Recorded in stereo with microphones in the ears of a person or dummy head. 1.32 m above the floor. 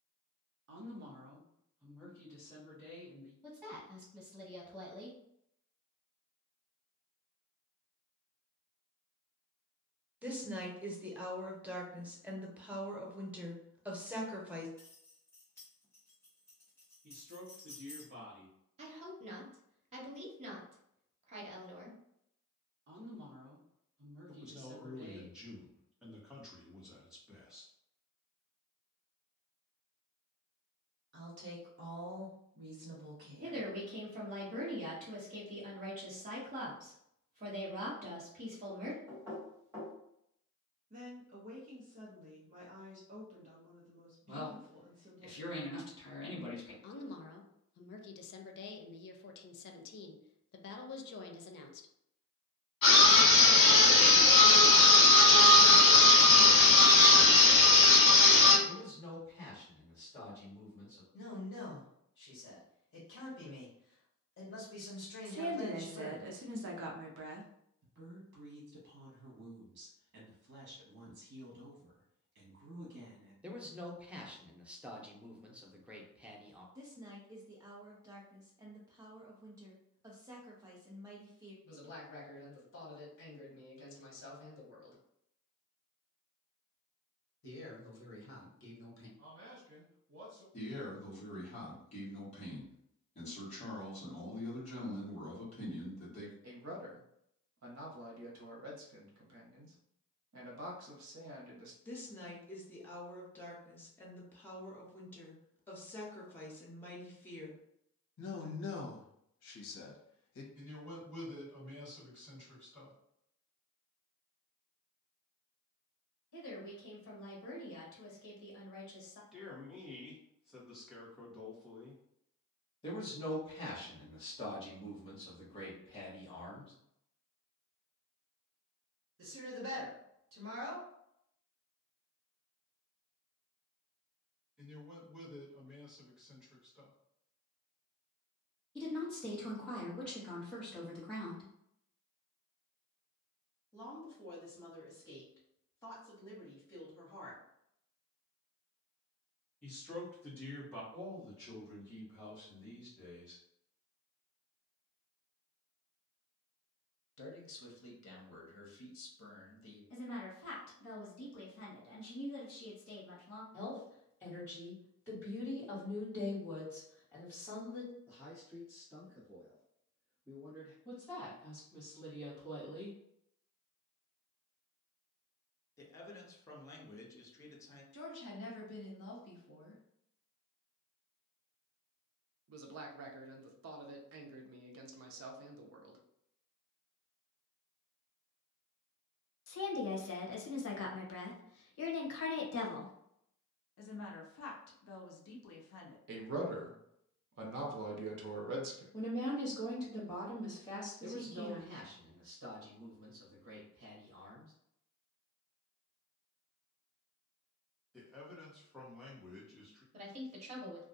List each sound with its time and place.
0.7 s a woman speaking: 70° right (ahead or behind), 0.7 m; by 3.3 s 30° left (ahead or behind), 1.2 m
3.4 s a woman speaking: centre (ahead or behind), 0.9 m
10.2 s a woman speaking: 5° right (ahead or behind), 0.7 m
14.8 s keys jangling: 5° left (ahead or behind), 0.6 m
17.0 s a man speaking: 45° right (ahead or behind), 0.8 m
18.8 s a woman speaking: 30° right (ahead or behind), 0.7 m
22.9 s a woman speaking: 60° right (ahead or behind), 0.9 m
24.3 s a man speaking: 10° right (ahead or behind), 0.8 m
31.1 s a woman speaking: 60° right (ahead or behind), 1.0 m
33.4 s a woman speaking: 40° right (ahead or behind), 0.9 m
39.1 s knocking: 20° right (ahead or behind), 1.3 m
40.9 s a woman speaking: 40° right (ahead or behind), 0.6 m
44.3 s a man speaking: 60° left (ahead or behind), 1.2 m
46.8 s a woman speaking: 65° left (ahead or behind), 0.6 m
52.8 s a scream: 60° left (ahead or behind), 1.3 m
58.7 s a man speaking: 10° left (ahead or behind), 1.5 m
61.1 s a man speaking: 50° left (ahead or behind), 1.3 m
65.2 s a woman speaking: 70° right (ahead or behind), 0.5 m
67.8 s a woman speaking: 55° right (ahead or behind), 0.8 m
73.4 s a man speaking: centre (ahead or behind), 0.5 m
76.8 s a woman speaking: 20° right (ahead or behind), 0.6 m
81.6 s a man speaking: 60° left (ahead or behind), 1.3 m
87.4 s a man speaking: 60° left (ahead or behind), 1.1 m
89.2 s a man speaking: 70° right (ahead or behind), 1.3 m
90.5 s a man speaking: 30° left (ahead or behind), 1.1 m
96.4 s a man speaking: 85° right, 0.9 m
101.8 s a woman speaking: 15° left (ahead or behind), 0.6 m
108.2 s a man speaking: 75° left (ahead or behind), 0.9 m
110.5 s a man speaking: centre (ahead or behind), 1.6 m
116.3 s a woman speaking: 60° left (ahead or behind), 1.0 m
119.3 s a man speaking: 5° right (ahead or behind), 0.8 m
122.8 s a man speaking: 20° left (ahead or behind), 1.0 m
129.2 s a woman speaking: 65° right (ahead or behind), 1.1 m
134.6 s a man speaking: 10° right (ahead or behind), 1.2 m
138.8 s a woman speaking: centre (ahead or behind), 1.0 m
143.7 s a woman speaking: 5° left (ahead or behind), 1.1 m
149.6 s a man speaking: centre (ahead or behind), 1.0 m
150.9 s a man speaking: 15° left (ahead or behind), 1.4 m
157.2 s a man speaking: 65° left (ahead or behind), 1.0 m
159.9 s a woman speaking: 75° left (ahead or behind), 1.1 m
163.5 s a woman speaking: 5° left (ahead or behind), 1.3 m
168.1 s a man speaking: 15° right (ahead or behind), 1.3 m
170.8 s a woman speaking: 5° left (ahead or behind), 0.9 m
175.8 s a man speaking: 20° left (ahead or behind), 0.5 m
177.9 s a woman speaking: 70° left (ahead or behind), 1.0 m
182.5 s a man speaking: 75° right (ahead or behind), 0.5 m
189.5 s a woman speaking: 80° left, 0.7 m
193.8 s a woman speaking: 70° left (ahead or behind), 0.5 m
196.1 s a man speaking: 60° right (ahead or behind), 0.5 m
198.9 s a woman speaking: 15° left (ahead or behind), 1.0 m
201.0 s a man speaking: 80° right, 0.8 m
207.9 s a man speaking: 5° right (ahead or behind), 0.8 m
209.9 s a woman speaking: 30° right (ahead or behind), 0.6 m